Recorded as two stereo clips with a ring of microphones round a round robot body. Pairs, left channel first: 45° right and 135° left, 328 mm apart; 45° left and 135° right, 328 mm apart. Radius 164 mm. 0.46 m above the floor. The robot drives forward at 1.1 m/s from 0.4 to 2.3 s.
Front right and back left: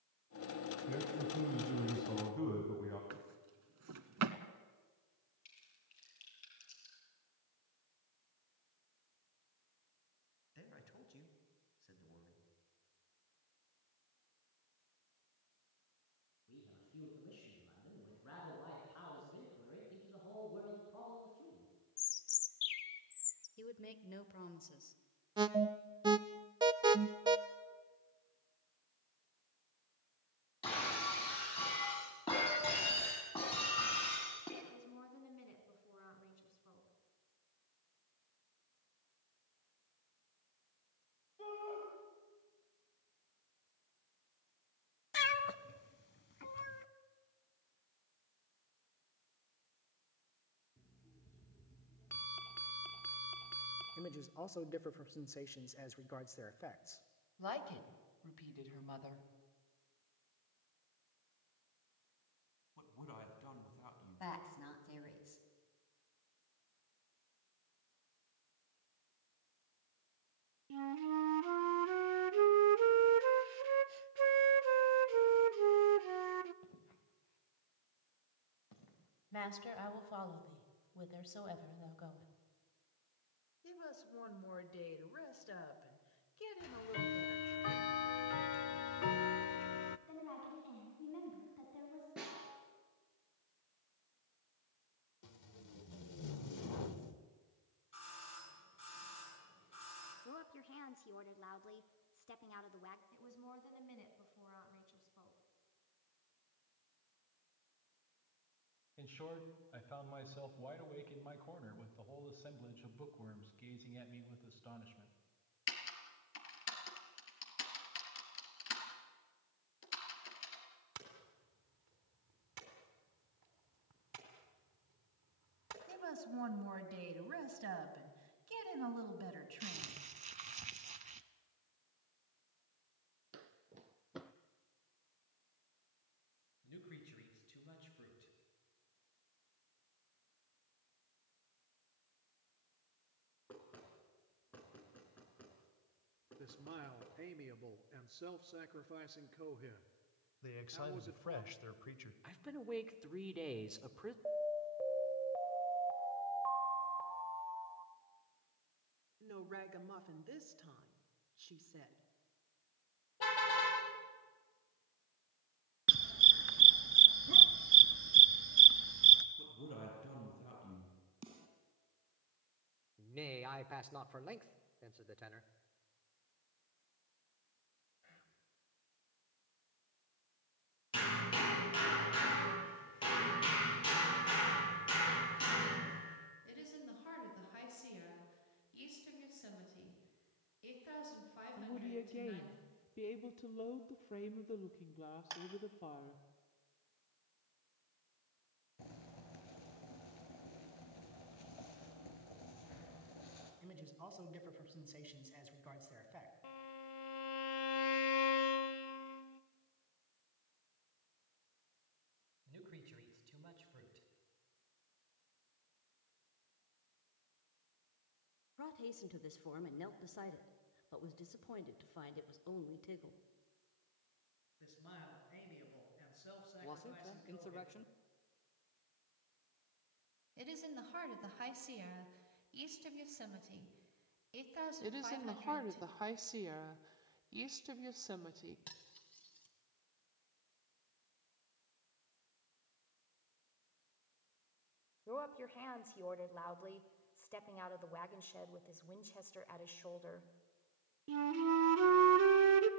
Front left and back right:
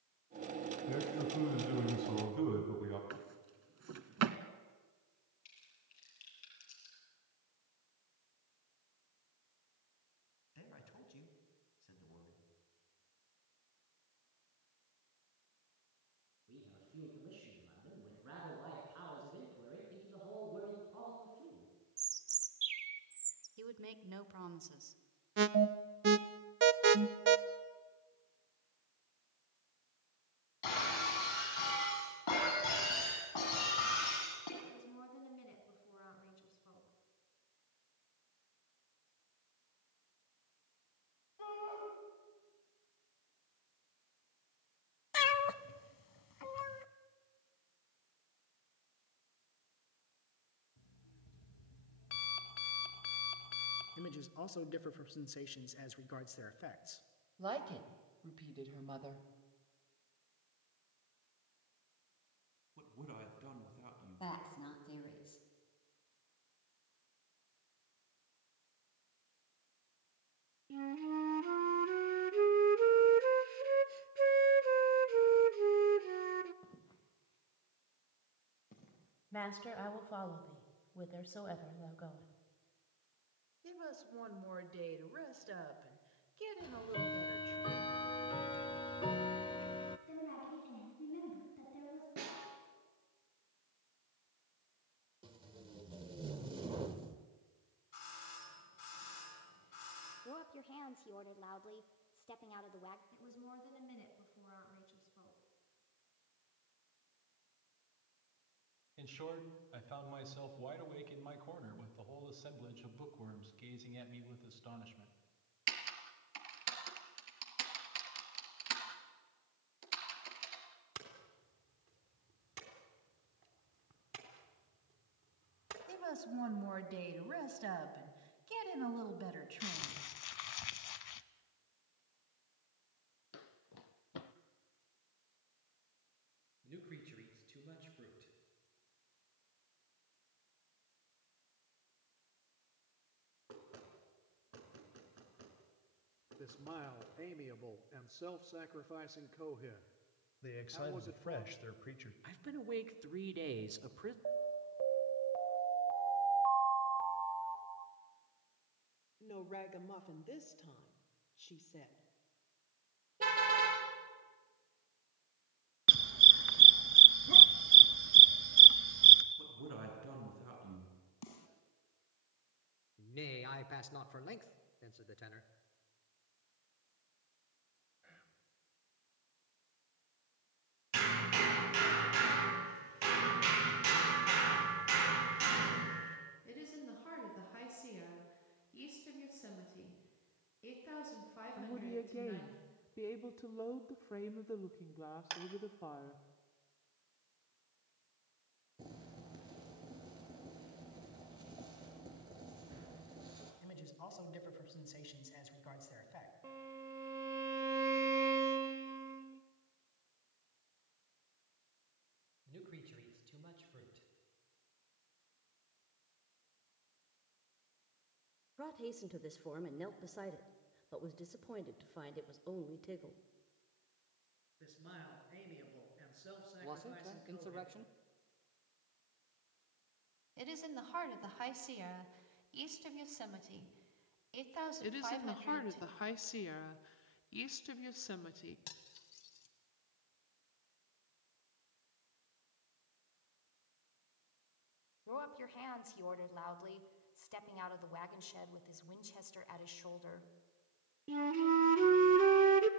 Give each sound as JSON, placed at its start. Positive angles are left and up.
{"t": 0.9, "sound": "a man speaking", "azimuth_deg": -100, "distance_m": 3.0}
{"t": 3.1, "sound": "a drawer", "azimuth_deg": 175, "distance_m": 1.2}
{"t": 5.5, "sound": "a crack", "azimuth_deg": 0, "distance_m": 6.0}
{"t": 10.6, "sound": "a man speaking", "azimuth_deg": 5, "distance_m": 4.0}
{"t": 16.5, "sound": "a man speaking", "azimuth_deg": -90, "distance_m": 6.0}
{"t": 22.0, "sound": "a bird", "azimuth_deg": -65, "distance_m": 0.7}
{"t": 23.6, "sound": "a woman speaking", "azimuth_deg": -105, "distance_m": 1.5}
{"t": 25.4, "sound": "an alarm", "azimuth_deg": -155, "distance_m": 0.8}
{"t": 30.6, "sound": "breaking glass", "azimuth_deg": 30, "distance_m": 8.5}
{"t": 34.6, "sound": "a woman speaking", "azimuth_deg": 0, "distance_m": 5.0}
{"t": 41.4, "sound": "a shout", "azimuth_deg": 25, "distance_m": 4.0}
{"t": 45.1, "sound": "a cat meowing", "azimuth_deg": 15, "distance_m": 0.7}
{"t": 50.8, "sound": "an alarm clock", "azimuth_deg": 35, "distance_m": 3.5}
{"t": 54.0, "sound": "a man speaking", "azimuth_deg": 30, "distance_m": 0.9}
{"t": 57.4, "sound": "a woman speaking", "azimuth_deg": -60, "distance_m": 2.5}
{"t": 62.8, "sound": "a man speaking", "azimuth_deg": -70, "distance_m": 3.5}
{"t": 64.2, "sound": "a woman speaking", "azimuth_deg": -30, "distance_m": 4.0}
{"t": 70.7, "sound": "a flute", "azimuth_deg": 160, "distance_m": 0.6}
{"t": 76.6, "sound": "footsteps", "azimuth_deg": -35, "distance_m": 3.0}
{"t": 79.3, "sound": "a woman speaking", "azimuth_deg": -40, "distance_m": 2.5}
{"t": 83.6, "sound": "a woman speaking", "azimuth_deg": -90, "distance_m": 1.9}
{"t": 86.6, "sound": "ticking", "azimuth_deg": -30, "distance_m": 0.8}
{"t": 90.1, "sound": "a woman speaking", "azimuth_deg": -20, "distance_m": 5.0}
{"t": 92.2, "sound": "a snare drum", "azimuth_deg": -140, "distance_m": 9.5}
{"t": 95.2, "sound": "tape being pulled", "azimuth_deg": -60, "distance_m": 1.3}
{"t": 97.9, "sound": "a doorbell", "azimuth_deg": 25, "distance_m": 6.5}
{"t": 100.2, "sound": "a woman speaking", "azimuth_deg": -20, "distance_m": 0.9}
{"t": 103.1, "sound": "a woman speaking", "azimuth_deg": -10, "distance_m": 3.5}
{"t": 109.0, "sound": "a man speaking", "azimuth_deg": -130, "distance_m": 3.0}
{"t": 115.7, "sound": "typing on a keyboard", "azimuth_deg": -100, "distance_m": 3.0}
{"t": 121.0, "sound": "hammering", "azimuth_deg": 175, "distance_m": 3.0}
{"t": 125.9, "sound": "a woman speaking", "azimuth_deg": 180, "distance_m": 3.0}
{"t": 129.6, "sound": "crumpling", "azimuth_deg": 65, "distance_m": 0.8}
{"t": 133.3, "sound": "footsteps", "azimuth_deg": 90, "distance_m": 1.0}
{"t": 136.6, "sound": "a man speaking", "azimuth_deg": -70, "distance_m": 6.5}
{"t": 143.5, "sound": "knocking", "azimuth_deg": -130, "distance_m": 5.0}
{"t": 146.4, "sound": "a man speaking", "azimuth_deg": 155, "distance_m": 0.9}
{"t": 150.4, "sound": "a man speaking", "azimuth_deg": -15, "distance_m": 1.6}
{"t": 152.2, "sound": "a man speaking", "azimuth_deg": -140, "distance_m": 1.4}
{"t": 154.2, "sound": "an alarm", "azimuth_deg": -140, "distance_m": 2.5}
{"t": 159.2, "sound": "a woman speaking", "azimuth_deg": 105, "distance_m": 1.3}
{"t": 163.2, "sound": "a car horn", "azimuth_deg": -70, "distance_m": 9.0}
{"t": 165.9, "sound": "a dog barking", "azimuth_deg": -175, "distance_m": 1.4}
{"t": 169.4, "sound": "a man speaking", "azimuth_deg": -115, "distance_m": 5.5}
{"t": 171.2, "sound": "a snare drum", "azimuth_deg": 60, "distance_m": 3.0}
{"t": 173.0, "sound": "a man speaking", "azimuth_deg": 50, "distance_m": 1.1}
{"t": 178.0, "sound": "whispering", "azimuth_deg": -50, "distance_m": 3.0}
{"t": 180.9, "sound": "hammering", "azimuth_deg": -120, "distance_m": 9.5}
{"t": 186.4, "sound": "a woman speaking", "azimuth_deg": -40, "distance_m": 8.0}
{"t": 191.6, "sound": "a woman speaking", "azimuth_deg": -25, "distance_m": 1.1}
{"t": 195.3, "sound": "a clap", "azimuth_deg": -145, "distance_m": 2.5}
{"t": 198.8, "sound": "boiling", "azimuth_deg": -55, "distance_m": 4.0}
{"t": 203.6, "sound": "a man speaking", "azimuth_deg": 50, "distance_m": 3.0}
{"t": 206.4, "sound": "a violin", "azimuth_deg": -55, "distance_m": 1.0}
{"t": 212.5, "sound": "a man speaking", "azimuth_deg": 165, "distance_m": 3.0}
{"t": 218.6, "sound": "a woman speaking", "azimuth_deg": -45, "distance_m": 1.1}
{"t": 224.6, "sound": "a man speaking", "azimuth_deg": -80, "distance_m": 6.5}
{"t": 226.6, "sound": "a man speaking", "azimuth_deg": -85, "distance_m": 1.0}
{"t": 230.4, "sound": "a woman speaking", "azimuth_deg": -165, "distance_m": 2.5}
{"t": 234.8, "sound": "a woman speaking", "azimuth_deg": 60, "distance_m": 0.9}
{"t": 238.7, "sound": "cutlery clinking", "azimuth_deg": 40, "distance_m": 2.0}
{"t": 245.1, "sound": "a woman speaking", "azimuth_deg": 40, "distance_m": 1.6}
{"t": 251.1, "sound": "a flute", "azimuth_deg": 165, "distance_m": 1.3}